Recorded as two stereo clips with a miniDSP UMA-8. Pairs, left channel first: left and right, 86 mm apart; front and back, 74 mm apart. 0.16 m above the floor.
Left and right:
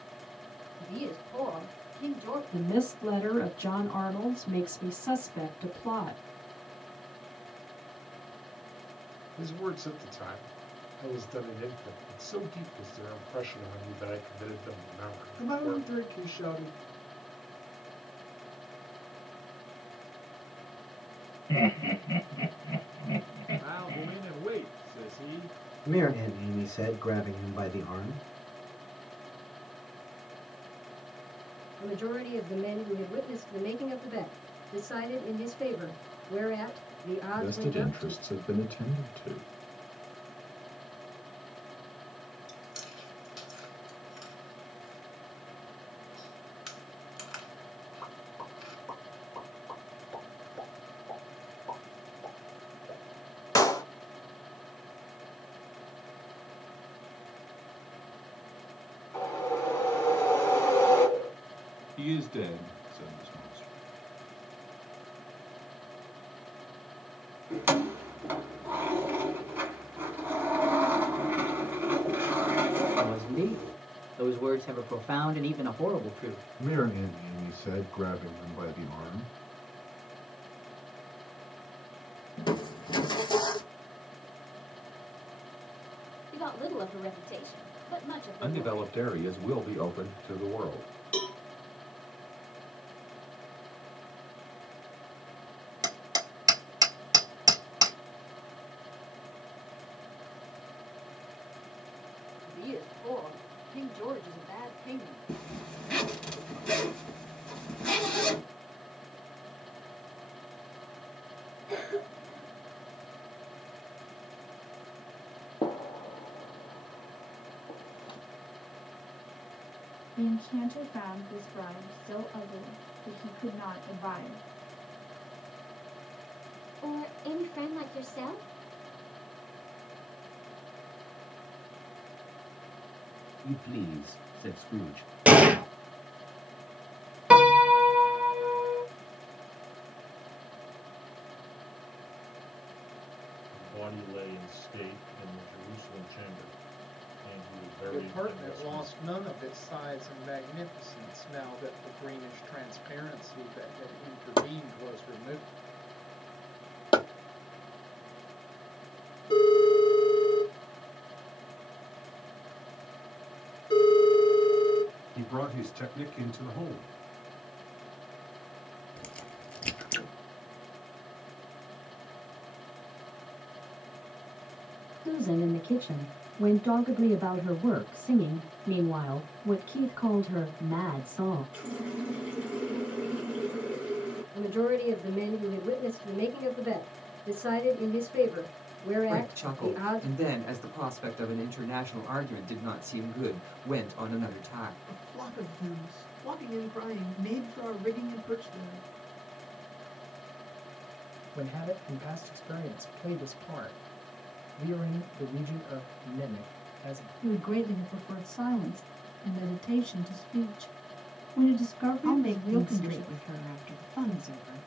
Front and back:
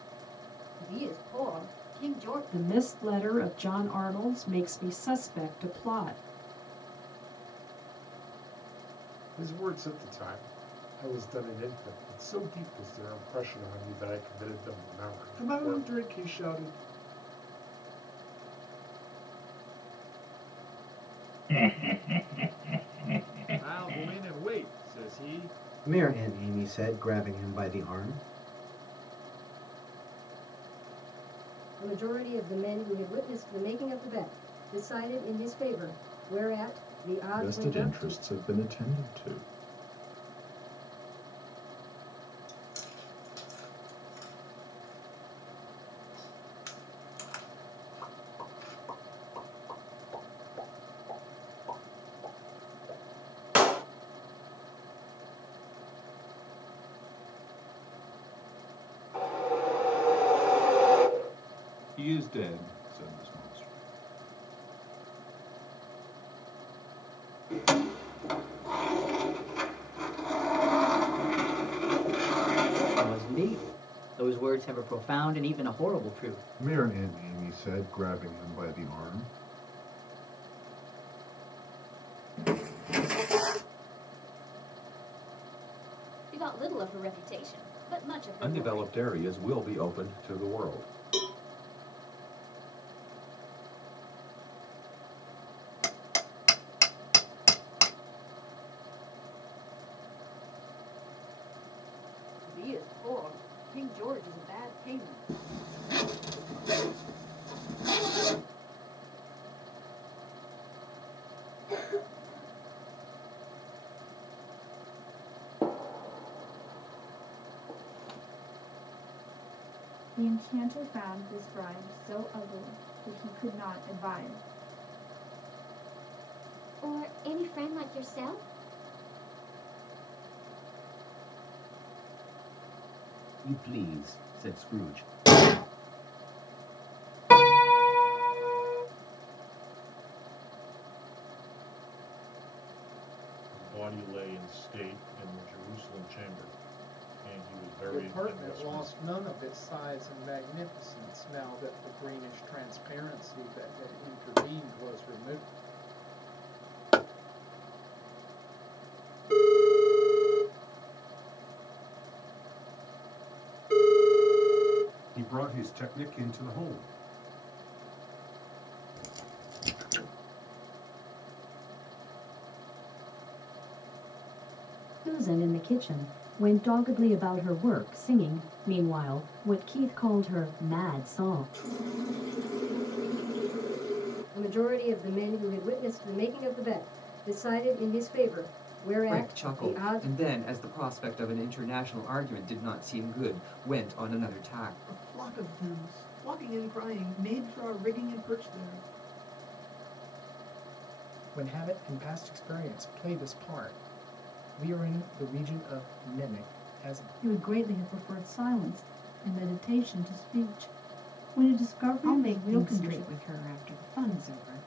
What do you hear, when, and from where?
0.8 s a woman speaking: 165° left, 2.0 m; by 2.4 s 55° right, 1.7 m
2.5 s a woman speaking: 65° left, 1.6 m
9.4 s a man speaking: 175° left, 1.2 m
15.4 s a woman speaking: 75° left, 1.3 m
21.5 s laughter: 60° left, 1.5 m
23.6 s a man speaking: 80° right, 1.9 m
25.9 s a man speaking: 105° left, 1.8 m
31.8 s a woman speaking: 175° right, 1.5 m
37.4 s a man speaking: 35° left, 1.3 m
42.5 s chewing: 5° right, 2 m
48.0 s a pop: 5° left, 2.0 m
53.5 s a clap: 115° left, 1.2 m
59.1 s a whoosh: 125° left, 1.2 m
62.0 s a man speaking: 30° right, 1.1 m
67.5 s keys jangling: 85° right, 0.8 m
73.0 s a man speaking: 50° right, 1.1 m
76.6 s a man speaking: 135° left, 1.7 m
82.4 s crushing: 105° left, 0.5 m
86.3 s a woman speaking: 115° left, 1.5 m
88.4 s a man speaking: 50° left, 1.5 m
91.1 s a cowbell: 130° left, 0.6 m
95.8 s hammering: 50° right, 1.1 m
102.5 s a woman speaking: 170° left, 1.8 m
105.3 s a zipper: 10° left, 1.4 m
111.7 s a cough: 5° right, 1.6 m
115.6 s a gunshot: 85° left, 0.8 m
120.2 s a woman speaking: 150° left, 1.8 m
126.8 s a woman speaking: 150° left, 1.1 m
133.4 s a man speaking: 40° left, 1.7 m
135.3 s a gunshot: 15° right, 0.5 m
137.3 s a piano: 30° right, 0.6 m
143.5 s a man speaking: 75° left, 1.7 m
147.9 s a woman speaking: 5° left, 1.6 m
154.4 s chopping: 85° left, 0.9 m
159.3 s a phone ringing: 75° left, 1.3 m
165.2 s a man speaking: 25° left, 1.7 m
169.0 s a crack: 165° left, 0.5 m
175.1 s a woman speaking: 40° right, 1.9 m
181.5 s a running tap: 20° right, 1.4 m
184.3 s a woman speaking: 40° right, 1.4 m
189.1 s a woman speaking: 55° right, 1.5 m
194.9 s a man speaking: 30° right, 1.5 m
201.3 s a man speaking: 105° right, 1.2 m
207.2 s a woman speaking: 20° left, 1.6 m
212.0 s a woman speaking: 145° right, 1.4 m